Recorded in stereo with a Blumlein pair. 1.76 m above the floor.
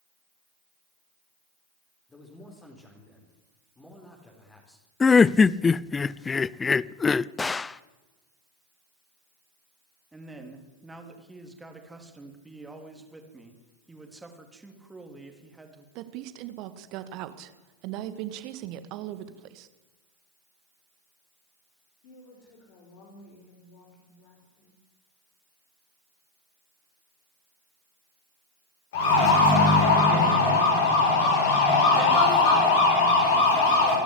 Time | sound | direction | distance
2.1 | a man speaking | 15° left | 4.5 m
5.0 | laughter | 15° left | 0.5 m
7.4 | a gunshot | 15° left | 0.6 m
10.1 | a man speaking | 5° right | 3.5 m
15.9 | a woman speaking | 40° right | 1.8 m
22.0 | a woman speaking | 45° left | 5.5 m
28.9 | a siren | 55° left | 7.5 m